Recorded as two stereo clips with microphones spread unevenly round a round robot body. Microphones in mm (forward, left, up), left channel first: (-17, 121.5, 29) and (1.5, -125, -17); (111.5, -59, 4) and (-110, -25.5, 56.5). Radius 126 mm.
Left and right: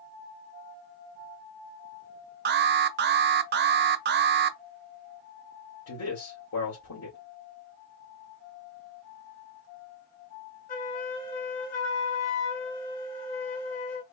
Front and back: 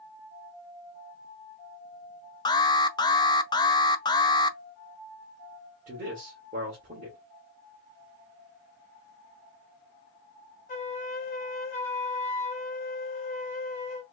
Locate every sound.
2.5 s an alarm: 65° right, 0.5 m
5.9 s a man speaking: 110° left, 1.9 m
10.7 s a flute: 30° left, 2.5 m